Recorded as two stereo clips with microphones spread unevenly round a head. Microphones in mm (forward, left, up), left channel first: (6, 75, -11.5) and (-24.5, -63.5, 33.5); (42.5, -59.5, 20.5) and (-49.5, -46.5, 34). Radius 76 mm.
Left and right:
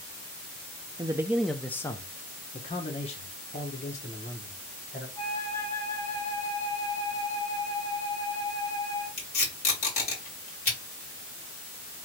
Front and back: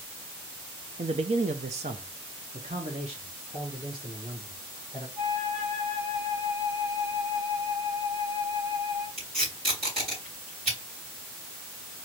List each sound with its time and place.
1.0 s a man speaking: 165° right, 0.5 m; by 5.1 s 115° left, 2 m
5.2 s a flute: 170° left, 0.9 m
9.2 s tape being pulled: 125° left, 2.5 m